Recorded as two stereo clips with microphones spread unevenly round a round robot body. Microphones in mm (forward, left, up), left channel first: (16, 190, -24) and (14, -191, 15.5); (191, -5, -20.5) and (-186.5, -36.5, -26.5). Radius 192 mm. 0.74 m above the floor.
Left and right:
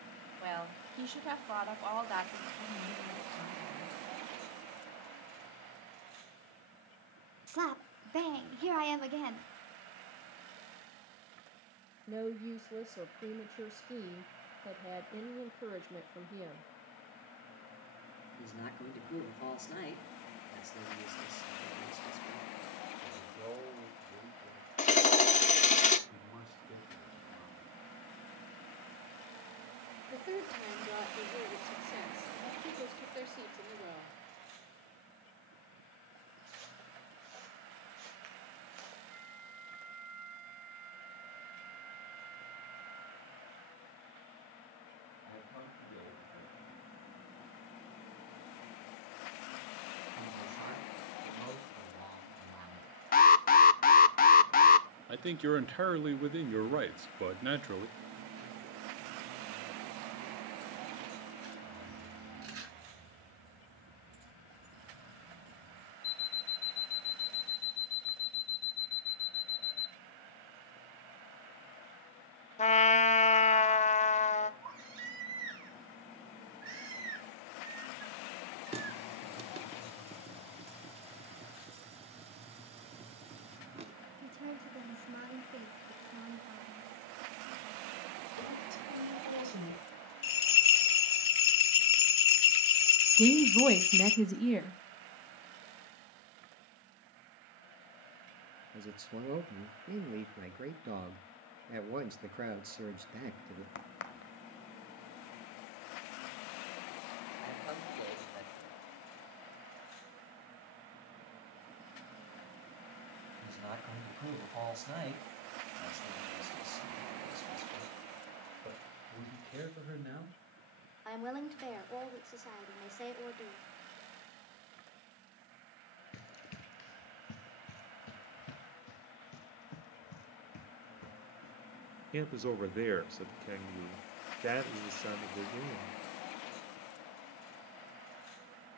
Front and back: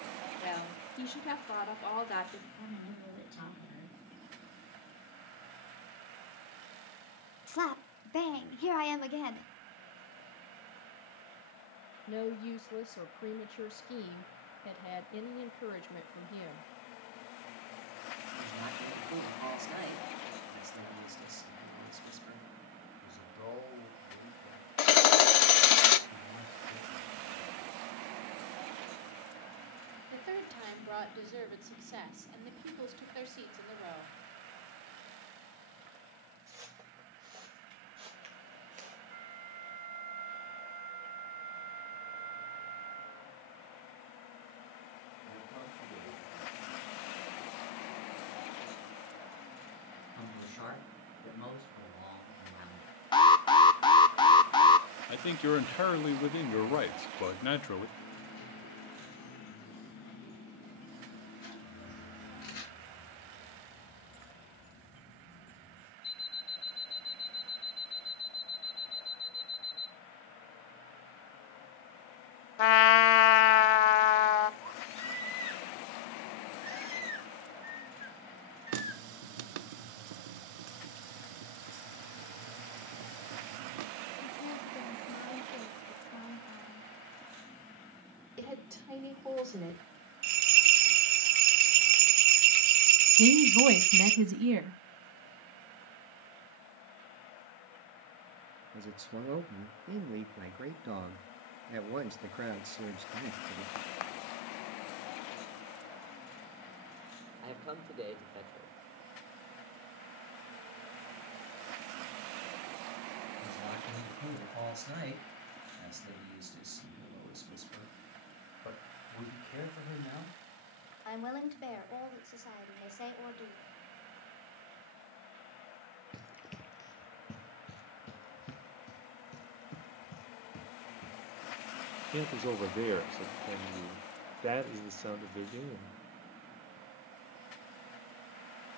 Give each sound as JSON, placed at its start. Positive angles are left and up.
{"t": 0.4, "sound": "a woman speaking", "azimuth_deg": -60, "distance_m": 2.0}
{"t": 2.6, "sound": "a woman speaking", "azimuth_deg": 20, "distance_m": 9.0}
{"t": 7.5, "sound": "a woman speaking", "azimuth_deg": -40, "distance_m": 1.4}
{"t": 12.1, "sound": "a woman speaking", "azimuth_deg": -5, "distance_m": 0.8}
{"t": 18.4, "sound": "a man speaking", "azimuth_deg": 155, "distance_m": 1.8}
{"t": 23.0, "sound": "a man speaking", "azimuth_deg": -15, "distance_m": 4.0}
{"t": 24.8, "sound": "hammering", "azimuth_deg": 20, "distance_m": 1.1}
{"t": 26.1, "sound": "a man speaking", "azimuth_deg": 0, "distance_m": 8.0}
{"t": 30.1, "sound": "a woman speaking", "azimuth_deg": -160, "distance_m": 2.5}
{"t": 36.5, "sound": "footsteps", "azimuth_deg": -95, "distance_m": 6.0}
{"t": 39.1, "sound": "a flute", "azimuth_deg": -140, "distance_m": 2.0}
{"t": 45.2, "sound": "a man speaking", "azimuth_deg": 55, "distance_m": 6.0}
{"t": 50.2, "sound": "a man speaking", "azimuth_deg": -50, "distance_m": 5.5}
{"t": 53.1, "sound": "an alarm", "azimuth_deg": 75, "distance_m": 0.6}
{"t": 55.1, "sound": "a man speaking", "azimuth_deg": -30, "distance_m": 0.8}
{"t": 58.0, "sound": "a dropped coin", "azimuth_deg": -35, "distance_m": 6.5}
{"t": 61.6, "sound": "keys jangling", "azimuth_deg": -55, "distance_m": 7.0}
{"t": 66.0, "sound": "an alarm clock", "azimuth_deg": 85, "distance_m": 0.7}
{"t": 72.6, "sound": "a trumpet", "azimuth_deg": 20, "distance_m": 0.9}
{"t": 74.6, "sound": "a baby crying", "azimuth_deg": -70, "distance_m": 7.5}
{"t": 78.7, "sound": "a running tap", "azimuth_deg": -165, "distance_m": 0.7}
{"t": 84.2, "sound": "a woman speaking", "azimuth_deg": -35, "distance_m": 1.6}
{"t": 88.4, "sound": "a woman speaking", "azimuth_deg": -90, "distance_m": 7.0}
{"t": 90.2, "sound": "a bell", "azimuth_deg": 145, "distance_m": 0.7}
{"t": 93.2, "sound": "a woman speaking", "azimuth_deg": 175, "distance_m": 1.0}
{"t": 98.7, "sound": "a man speaking", "azimuth_deg": -150, "distance_m": 0.8}
{"t": 103.8, "sound": "a crack", "azimuth_deg": 25, "distance_m": 1.3}
{"t": 107.4, "sound": "a man speaking", "azimuth_deg": 110, "distance_m": 1.9}
{"t": 113.4, "sound": "a man speaking", "azimuth_deg": -110, "distance_m": 6.0}
{"t": 118.6, "sound": "a man speaking", "azimuth_deg": -25, "distance_m": 5.0}
{"t": 121.0, "sound": "a woman speaking", "azimuth_deg": 0, "distance_m": 2.5}
{"t": 126.1, "sound": "running footsteps", "azimuth_deg": 120, "distance_m": 0.7}
{"t": 132.1, "sound": "a man speaking", "azimuth_deg": -130, "distance_m": 0.7}